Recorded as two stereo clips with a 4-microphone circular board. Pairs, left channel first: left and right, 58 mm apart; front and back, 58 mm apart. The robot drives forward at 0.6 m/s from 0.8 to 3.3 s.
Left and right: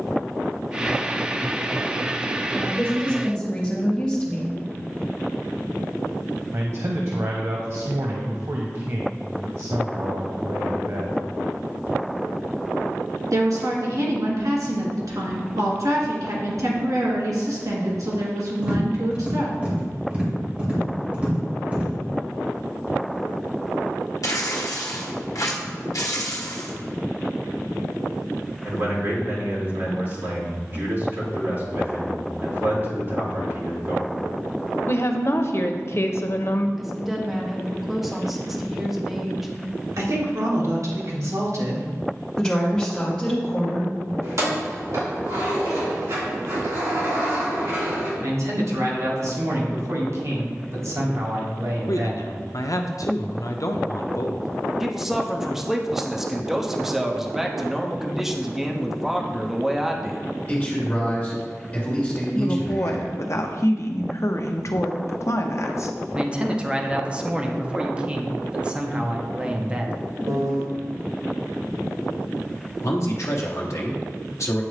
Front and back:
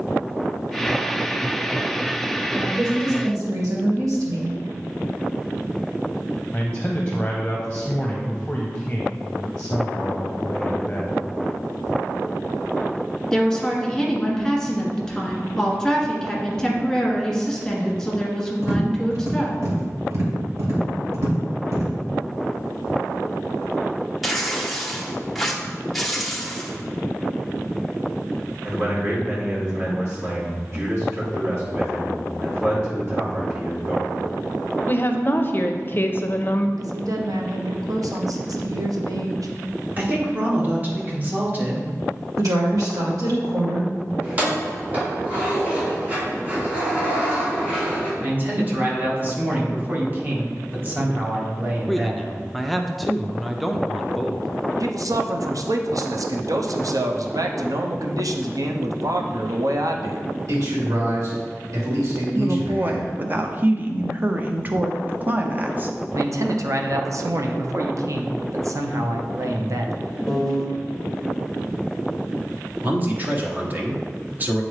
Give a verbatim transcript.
I just need to spend some reserve reviews to me. I intended to write it up this morning before you came, but somehow I let it bed. There was hardly anyone passing at the time. All traffic had been temporarily suspended, so there was none to obstruct. And when a great many of his men were slain, Judas took the rest with him, and fled to the toparchy of Goa. We have not here the case of a number. Is the dead man going to be close on sixty years of age? I think Ronald ought to be consulted. The driver stopped at a corner. I intended to write it up this morning before you came, but somehow I lay in Read bed. It. I have to too, and I don't want both. People suffering from sleeplessness can dose themselves back to normal conditions again with Wagner the way I did. It should rise at least eight Little each boy, night. Without heeding and hurrying toward the climax. I intended to write it out this morning before you came, but somehow I lay in bed. Muncie treasure hunting. So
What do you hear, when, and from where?
2.5 s a woman speaking: 155° left, 1.6 m; by 4.6 s 160° left, 2.0 m
6.5 s a man speaking: 70° right, 0.8 m
13.3 s a woman speaking: 85° right, 1.8 m
18.6 s tapping: 155° right, 2.5 m
24.2 s tearing paper: 90° left, 1.0 m
28.6 s a man speaking: 140° right, 3 m
34.9 s a woman speaking: 50° left, 0.6 m
36.8 s a woman speaking: straight behind, 1.0 m
40.0 s a woman speaking: 120° right, 1.7 m
42.4 s a woman speaking: 165° left, 2 m
44.2 s keys jangling: 115° right, 2.5 m
48.2 s a man speaking: 120° right, 1.5 m
51.9 s a man speaking: 90° left, 0.5 m
54.8 s a man speaking: 175° right, 0.7 m
60.5 s a man speaking: 155° left, 3 m
62.4 s a woman speaking: 125° left, 0.7 m
66.2 s a man speaking: 160° right, 0.7 m
70.3 s a piano: 90° right, 1.0 m
72.8 s a man speaking: 120° left, 1.1 m